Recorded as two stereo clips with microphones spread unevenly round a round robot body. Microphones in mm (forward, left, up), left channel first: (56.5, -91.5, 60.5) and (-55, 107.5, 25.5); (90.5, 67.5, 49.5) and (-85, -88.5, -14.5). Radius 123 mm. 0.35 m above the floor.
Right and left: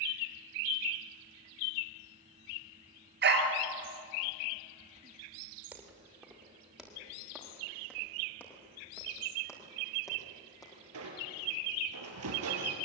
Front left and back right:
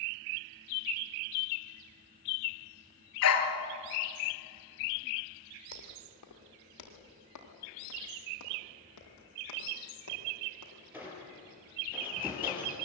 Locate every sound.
3.2 s a dog barking: 75° left, 3 m
5.7 s footsteps: 35° left, 7 m; by 10.8 s 15° left, 8.5 m
10.9 s a squeak: 140° left, 5.5 m